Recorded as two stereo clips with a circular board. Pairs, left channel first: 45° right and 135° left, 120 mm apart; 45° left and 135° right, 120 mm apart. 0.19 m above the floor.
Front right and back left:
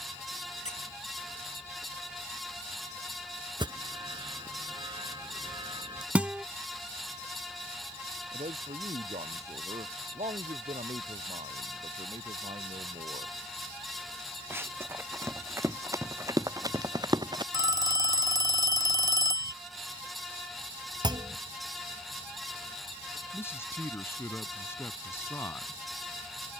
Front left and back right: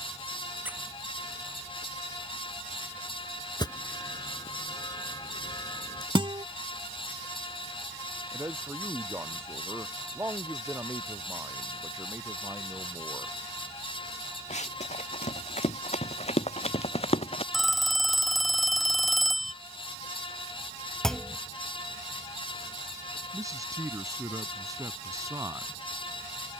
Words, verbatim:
And as for you, John Silver, long you've been a mate of mine, but your mate of mine no more. Missus Teeter stood up and stepped aside.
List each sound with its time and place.
0.7 s a squeak: 60° right
3.6 s an alarm: 90° left
6.2 s a guitar: 150° right
8.3 s a man speaking: 155° left
14.5 s running footsteps: 65° left; by 17.4 s 80° left
17.5 s a phone ringing: 135° left
21.0 s a clunk: 130° left
23.3 s a man speaking: 100° right